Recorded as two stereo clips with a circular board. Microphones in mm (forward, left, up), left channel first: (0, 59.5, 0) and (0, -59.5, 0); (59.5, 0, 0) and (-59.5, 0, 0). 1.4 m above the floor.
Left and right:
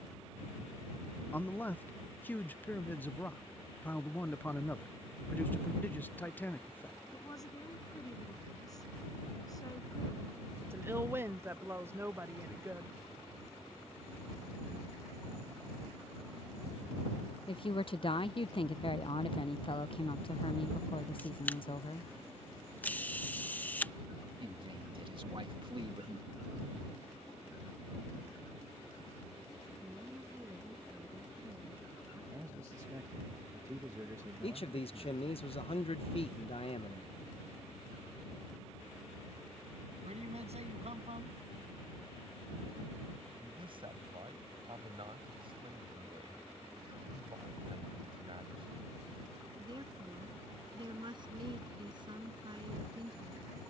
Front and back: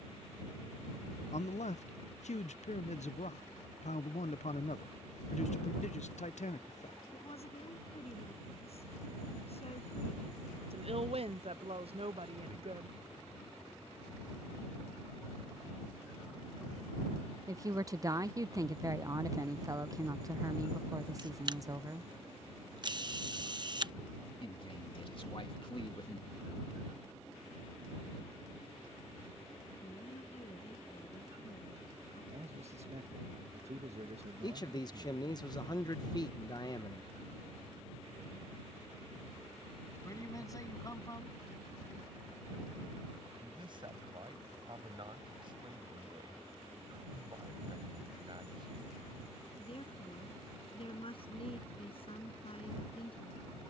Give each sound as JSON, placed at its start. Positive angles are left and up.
{"t": 1.3, "sound": "a man speaking", "azimuth_deg": 15}
{"t": 7.1, "sound": "a woman speaking", "azimuth_deg": 30}
{"t": 10.6, "sound": "a woman speaking", "azimuth_deg": -160}
{"t": 17.5, "sound": "a woman speaking", "azimuth_deg": 125}
{"t": 21.2, "sound": "a camera shutter", "azimuth_deg": 160}
{"t": 24.4, "sound": "a man speaking", "azimuth_deg": -45}
{"t": 29.8, "sound": "a woman speaking", "azimuth_deg": -25}
{"t": 32.3, "sound": "a man speaking", "azimuth_deg": -155}
{"t": 34.4, "sound": "a man speaking", "azimuth_deg": 55}
{"t": 40.0, "sound": "a man speaking", "azimuth_deg": -60}
{"t": 43.4, "sound": "a man speaking", "azimuth_deg": -135}
{"t": 49.6, "sound": "a woman speaking", "azimuth_deg": -40}